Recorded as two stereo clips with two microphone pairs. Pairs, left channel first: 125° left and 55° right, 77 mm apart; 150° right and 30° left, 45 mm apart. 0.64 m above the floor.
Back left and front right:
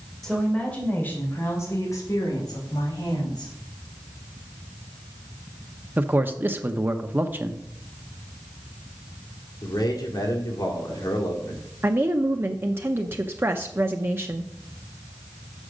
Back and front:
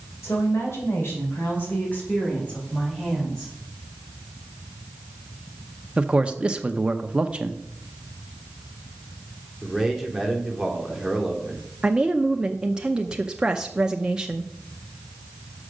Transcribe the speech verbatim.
So imagination crowns the experience of my hands. Of course, this was the work of Lochen. The rage of Madame Duval at her elopement. I made a movement intended to express resignation.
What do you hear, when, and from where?
0.2 s a woman speaking: 150° right, 3 m; by 3.5 s 140° left, 4.5 m
6.0 s a man speaking: 15° right, 0.6 m
9.6 s a man speaking: 120° left, 1.9 m
11.8 s a woman speaking: 25° right, 0.6 m